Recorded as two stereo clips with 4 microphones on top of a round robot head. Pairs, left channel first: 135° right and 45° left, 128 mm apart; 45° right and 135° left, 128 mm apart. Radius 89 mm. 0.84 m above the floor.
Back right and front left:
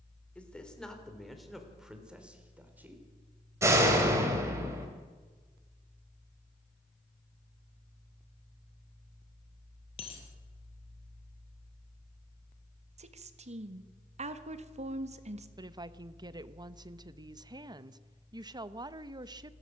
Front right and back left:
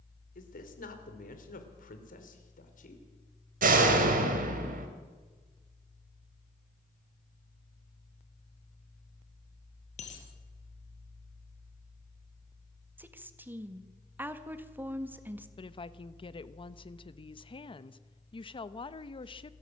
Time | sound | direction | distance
0.3 | a man speaking | 55° right | 3.5 m
3.6 | a door slam | 115° left | 3 m
10.0 | a dropped coin | 85° right | 3 m
13.0 | a woman speaking | 60° left | 1.5 m
15.6 | a woman speaking | 5° right | 0.9 m